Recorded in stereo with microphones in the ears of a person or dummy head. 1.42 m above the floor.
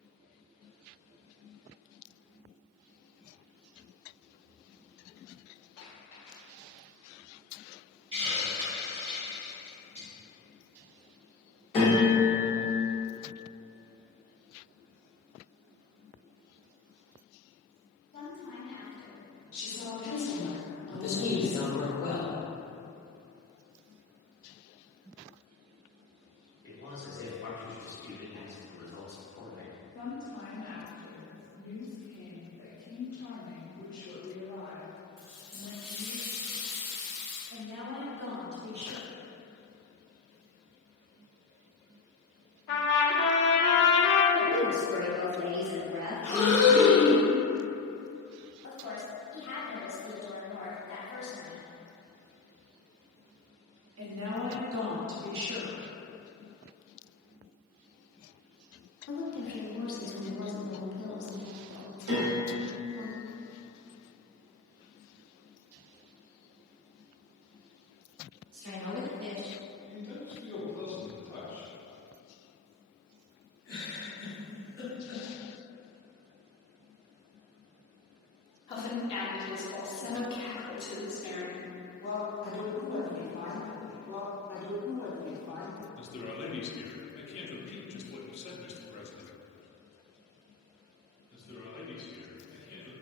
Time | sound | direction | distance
5.8 | footsteps | 15° left (ahead or behind) | 1.5 m
8.1 | a hiss | 30° right (ahead or behind) | 1.7 m
11.7 | a piano | 25° left (ahead or behind) | 0.8 m
18.1 | a woman speaking | 55° left (ahead or behind) | 0.7 m
19.5 | a woman speaking | 50° left (ahead or behind) | 1.2 m
20.9 | a man speaking | 70° left (ahead or behind) | 1.1 m
26.6 | a man speaking | 30° left (ahead or behind) | 1.7 m
29.9 | a woman speaking | 55° left (ahead or behind) | 1.0 m
35.2 | a running tap | 20° right (ahead or behind) | 0.5 m
37.5 | a woman speaking | 60° right (ahead or behind) | 0.5 m
42.7 | a trumpet | 55° left (ahead or behind) | 0.5 m
44.3 | a woman speaking | 80° right | 0.8 m
46.2 | breathing | 5° left (ahead or behind) | 1.3 m
48.6 | a woman speaking | 75° left (ahead or behind) | 1.3 m
54.0 | a woman speaking | 75° right (ahead or behind) | 0.7 m
59.1 | a woman speaking | 75° left (ahead or behind) | 0.8 m
62.1 | a piano | 85° right | 0.8 m
68.5 | a woman speaking | 80° right | 1.0 m
69.8 | a man speaking | 10° left (ahead or behind) | 0.6 m
73.7 | a giggle | 50° left (ahead or behind) | 1.6 m
78.7 | a woman speaking | 30° left (ahead or behind) | 1.1 m
82.0 | a woman speaking | 60° left (ahead or behind) | 1.2 m
84.0 | a woman speaking | 10° left (ahead or behind) | 1.6 m
86.0 | a man speaking | 35° left (ahead or behind) | 0.5 m
91.3 | a man speaking | 20° left (ahead or behind) | 1.6 m